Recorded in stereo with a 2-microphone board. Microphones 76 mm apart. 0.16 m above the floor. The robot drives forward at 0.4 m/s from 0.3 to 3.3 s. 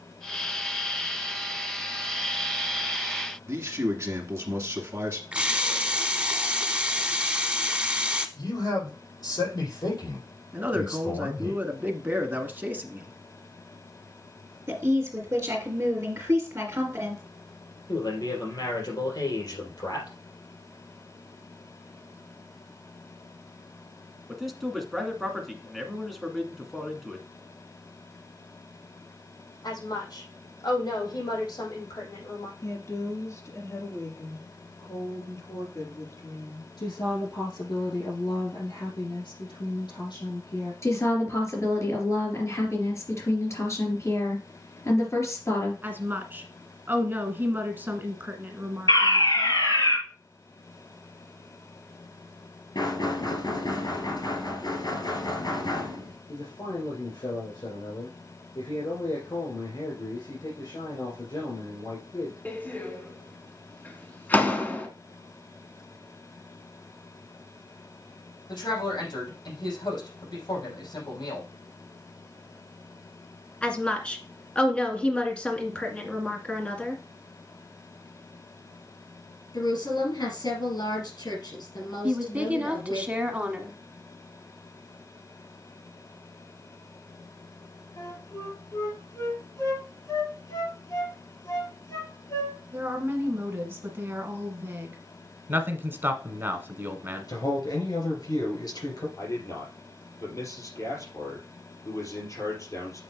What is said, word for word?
These few examples must suffice. You have set me thinking. In other codes, I blew at a big bear that was chasing me. The ease with which I could move increased my confidence. You will then be of a marriageable age, little brat. But this tube is private property, and everyone is forbidden to fall into it. As much. Oh no, he muttered some impertinent remark. He had dozed and had awakened, cold and torpid with dream. She saw the possibility of love and happiness between Natasha and Pierre. She saw the possibility of love and happiness between Natasha and Pierre, and the first thought of as much. Oh no, he muttered some impertinent remark. He's a fine-looking fellow, said another. If he had only a comb and hair grease, he'd take the shine off the gentleman in white kid. Me too. The traveler entered, and his host put before him a simple meal. As much. Oh no, he muttered some impertinent remark or another. Jerusalem has several large churches. The most he was big enough to share honor. There are many motives, but they are all vague. Nothing can stop them now, said the old man. To hold any other view is to recur. I did not, but Missus Gaspard, who was in charge downstairs.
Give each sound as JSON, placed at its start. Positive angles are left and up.
{"t": 3.5, "sound": "a man speaking", "side_deg": -35, "distance_m": 2.0}
{"t": 5.3, "sound": "a running tap", "side_deg": -15, "distance_m": 0.8}
{"t": 8.4, "sound": "a man speaking", "side_deg": 65, "distance_m": 5.5}
{"t": 10.5, "sound": "a man speaking", "side_deg": -25, "distance_m": 1.3}
{"t": 14.7, "sound": "a woman speaking", "side_deg": -35, "distance_m": 3.0}
{"t": 17.9, "sound": "a man speaking", "side_deg": 60, "distance_m": 4.0}
{"t": 24.3, "sound": "a man speaking", "side_deg": 0, "distance_m": 1.6}
{"t": 29.6, "sound": "a woman speaking", "side_deg": 70, "distance_m": 5.5}
{"t": 32.6, "sound": "a woman speaking", "side_deg": 45, "distance_m": 3.0}
{"t": 36.8, "sound": "a woman speaking", "side_deg": 80, "distance_m": 5.0}
{"t": 40.8, "sound": "a woman speaking", "side_deg": 40, "distance_m": 3.5}
{"t": 45.8, "sound": "a woman speaking", "side_deg": -25, "distance_m": 1.6}
{"t": 48.9, "sound": "a fire alarm", "side_deg": 65, "distance_m": 5.5}
{"t": 52.8, "sound": "knocking", "side_deg": 65, "distance_m": 2.0}
{"t": 56.3, "sound": "a man speaking", "side_deg": 60, "distance_m": 3.0}
{"t": 62.5, "sound": "a door slam", "side_deg": 25, "distance_m": 1.3}
{"t": 68.5, "sound": "a man speaking", "side_deg": 75, "distance_m": 5.5}
{"t": 73.6, "sound": "a woman speaking", "side_deg": 15, "distance_m": 2.0}
{"t": 79.5, "sound": "a woman speaking", "side_deg": 65, "distance_m": 3.5}
{"t": 82.0, "sound": "a woman speaking", "side_deg": -20, "distance_m": 1.2}
{"t": 88.0, "sound": "a flute", "side_deg": 45, "distance_m": 4.0}
{"t": 92.7, "sound": "a woman speaking", "side_deg": -30, "distance_m": 1.4}
{"t": 95.5, "sound": "a man speaking", "side_deg": -30, "distance_m": 1.2}
{"t": 97.3, "sound": "a man speaking", "side_deg": 60, "distance_m": 3.5}
{"t": 99.2, "sound": "a man speaking", "side_deg": 50, "distance_m": 4.0}